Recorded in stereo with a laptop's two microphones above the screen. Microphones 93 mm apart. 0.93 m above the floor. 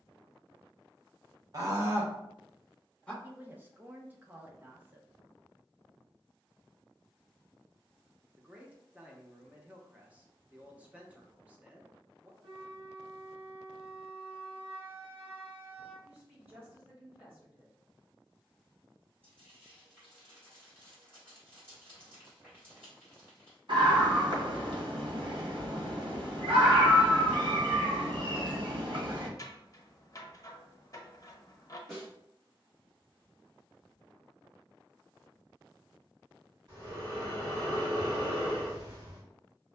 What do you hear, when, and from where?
1.5 s a scream: 40° right (ahead or behind), 0.8 m; by 3.1 s 15° left (ahead or behind), 1.0 m
3.2 s a woman speaking: 20° right (ahead or behind), 0.5 m
8.4 s a man speaking: 15° right (ahead or behind), 0.7 m
12.4 s a flute: 10° right (ahead or behind), 1.8 m
16.1 s a woman speaking: 15° right (ahead or behind), 1.6 m
19.2 s frying: 25° right (ahead or behind), 2.0 m
23.7 s a scream: 55° right (ahead or behind), 1.2 m
29.4 s scissors: 35° left (ahead or behind), 0.6 m
31.9 s a snare drum: 5° right (ahead or behind), 1.9 m
36.7 s breathing: 40° right (ahead or behind), 1.5 m